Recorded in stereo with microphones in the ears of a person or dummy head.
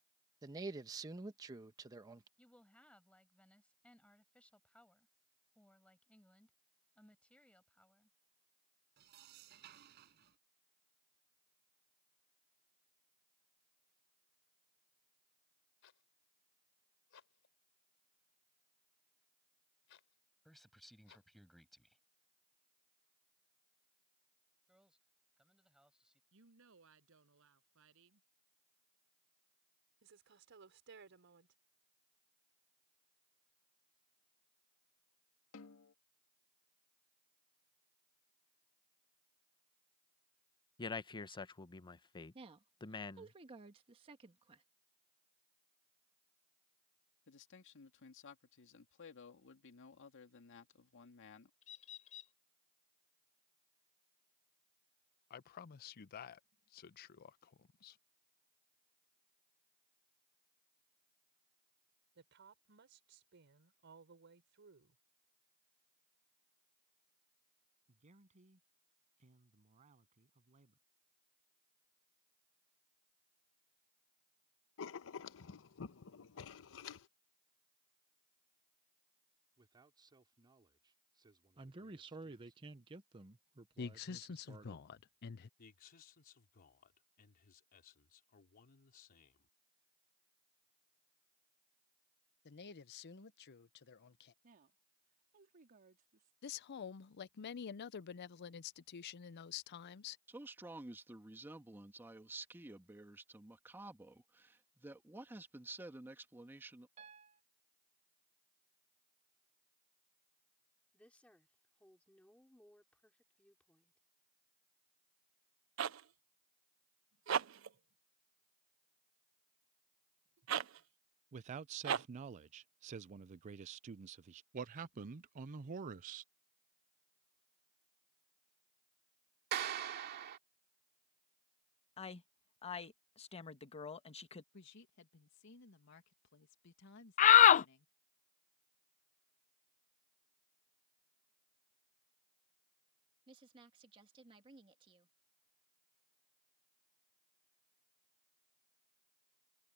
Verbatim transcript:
The natives soon withdrew to their own. You will have, like Venice, an artificial power, or, like England, a material power. First, the proceedings appear great to me. Girls, come into the house to see... You know I don't allow fighting. Missus Costello stared a moment. Yet I fear such will be my fate. Now, the man... with regard to the second question. The distinction between Socrates and Plato would be no other than that of one man. I promise you that, said Sherlock Holmes. The top must spin all the way through. The guarantee and the morality of labor. Without self-knowledge, says one. I'm very sorry they can't get them. The existence of God and the existence of God and his essence are one and the same. The natives soon withdrew to their own camp. Now, with regards this this home, like many another benevolent institution in those times, so strong is the resemblance Ioskia bears to Macabo, that what has been said in explanation. This earth holds no more perfect viewpoint. Without self-knowledge, says one of the greatest students of the... What happened on the Horus? I... I... stammered the girl, and she could... Brigitte had been seen in the marketplace betimes that morning. Missus Mack suggested my bringing it to you.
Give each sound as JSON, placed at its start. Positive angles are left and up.
{"t": 0.4, "sound": "a man speaking", "side_deg": -20}
{"t": 2.4, "sound": "a woman speaking", "side_deg": 0}
{"t": 9.0, "sound": "dishes clattering", "side_deg": -55}
{"t": 15.8, "sound": "a zipper", "side_deg": 80}
{"t": 20.4, "sound": "a man speaking", "side_deg": -5}
{"t": 24.7, "sound": "a man speaking", "side_deg": -10}
{"t": 26.3, "sound": "a woman speaking", "side_deg": -80}
{"t": 30.0, "sound": "a woman speaking", "side_deg": -70}
{"t": 35.5, "sound": "a snare drum", "side_deg": 85}
{"t": 40.8, "sound": "a man speaking", "side_deg": 20}
{"t": 42.4, "sound": "a woman speaking", "side_deg": -30}
{"t": 47.3, "sound": "a man speaking", "side_deg": 75}
{"t": 51.6, "sound": "a bird", "side_deg": 35}
{"t": 55.3, "sound": "a man speaking", "side_deg": 60}
{"t": 62.1, "sound": "a woman speaking", "side_deg": -65}
{"t": 67.9, "sound": "a man speaking", "side_deg": -45}
{"t": 74.8, "sound": "writing", "side_deg": 70}
{"t": 79.6, "sound": "a man speaking", "side_deg": -30}
{"t": 81.6, "sound": "a man speaking", "side_deg": -25}
{"t": 83.8, "sound": "a man speaking", "side_deg": 60}
{"t": 85.6, "sound": "a man speaking", "side_deg": 45}
{"t": 92.5, "sound": "a man speaking", "side_deg": 65}
{"t": 94.4, "sound": "a woman speaking", "side_deg": -50}
{"t": 96.4, "sound": "a woman speaking", "side_deg": 65}
{"t": 100.3, "sound": "a man speaking", "side_deg": -10}
{"t": 107.0, "sound": "a piano", "side_deg": -40}
{"t": 110.9, "sound": "a woman speaking", "side_deg": 10}
{"t": 115.8, "sound": "a zipper", "side_deg": -70}
{"t": 121.3, "sound": "a man speaking", "side_deg": -40}
{"t": 124.5, "sound": "a man speaking", "side_deg": -45}
{"t": 129.5, "sound": "a clap", "side_deg": -60}
{"t": 132.0, "sound": "a man speaking", "side_deg": 25}
{"t": 134.5, "sound": "a woman speaking", "side_deg": 60}
{"t": 137.2, "sound": "a shout", "side_deg": 40}
{"t": 143.3, "sound": "a woman speaking", "side_deg": -25}